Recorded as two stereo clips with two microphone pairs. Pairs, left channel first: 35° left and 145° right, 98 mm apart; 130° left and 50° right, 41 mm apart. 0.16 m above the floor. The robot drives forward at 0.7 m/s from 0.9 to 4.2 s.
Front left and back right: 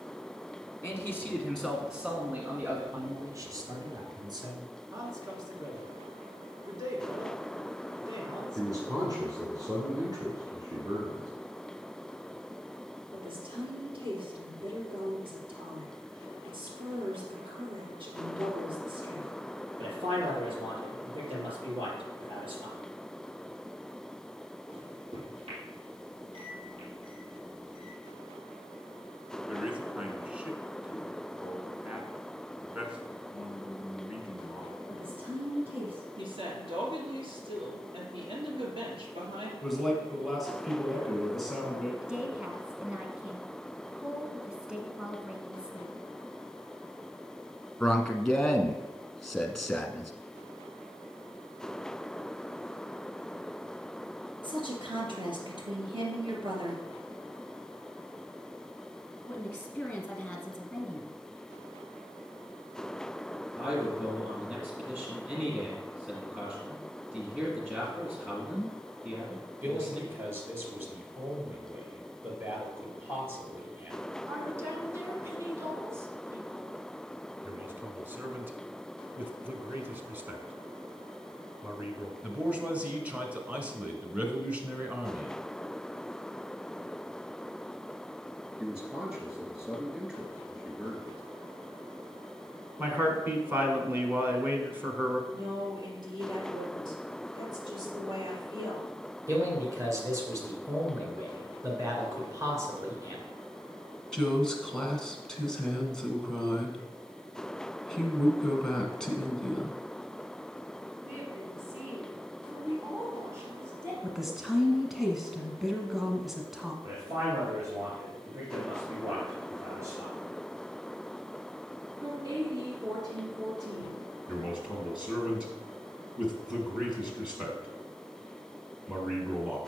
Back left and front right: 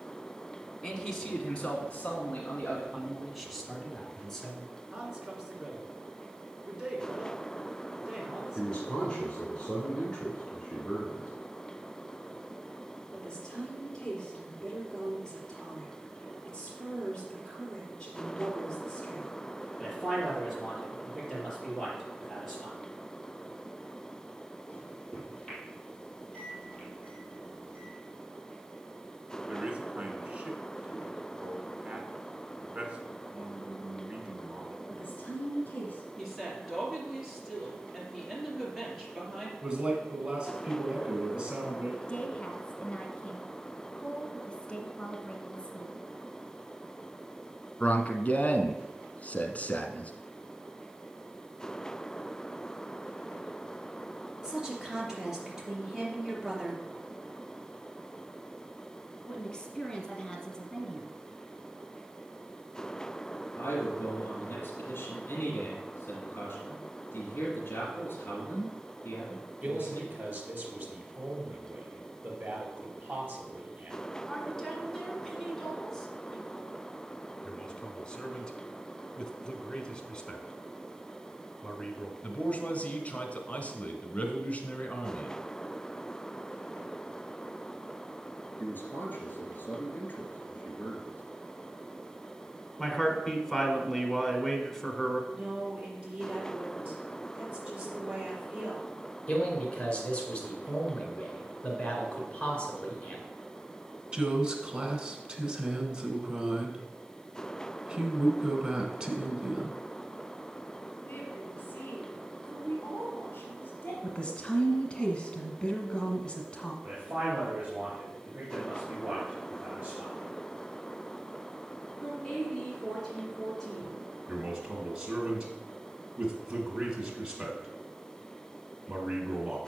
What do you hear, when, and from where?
0.8 s a man speaking: 60° left, 1.1 m; by 2.8 s 160° left, 1.5 m
2.9 s a man speaking: 120° right, 1.5 m; by 4.8 s 155° right, 1.9 m
4.9 s a man speaking: 110° right, 2 m
8.6 s a man speaking: 165° right, 1.9 m
13.1 s a woman speaking: 160° right, 3.5 m
19.8 s a man speaking: 140° right, 4 m
24.7 s a microwave: 160° right, 3.5 m
29.5 s a man speaking: 75° right, 1.3 m
34.9 s a woman speaking: 155° left, 1.8 m
36.2 s a woman speaking: 135° right, 2.5 m
39.6 s a man speaking: 55° right, 1.5 m
42.0 s a woman speaking: 150° left, 1.3 m
47.8 s a man speaking: 125° left, 1.2 m
54.4 s a woman speaking: 125° right, 2.5 m
59.2 s a woman speaking: 105° left, 1.6 m
63.5 s a man speaking: 145° left, 2.5 m
69.6 s a man speaking: 85° right, 2.5 m
74.3 s a woman speaking: 165° right, 1.7 m
77.4 s a man speaking: 170° left, 1.1 m
82.2 s a man speaking: 150° left, 1.3 m
88.6 s a man speaking: 140° left, 2.5 m
92.8 s a man speaking: 155° right, 1.3 m
95.3 s a woman speaking: 110° right, 4 m
99.3 s a man speaking: straight behind, 2.5 m
104.1 s a woman speaking: 40° right, 1.3 m
111.0 s a woman speaking: 160° left, 2.5 m
114.0 s a woman speaking: 135° left, 1.1 m
116.8 s a man speaking: 90° right, 2.5 m
122.0 s a woman speaking: 150° right, 2 m
124.3 s a man speaking: 80° right, 1.7 m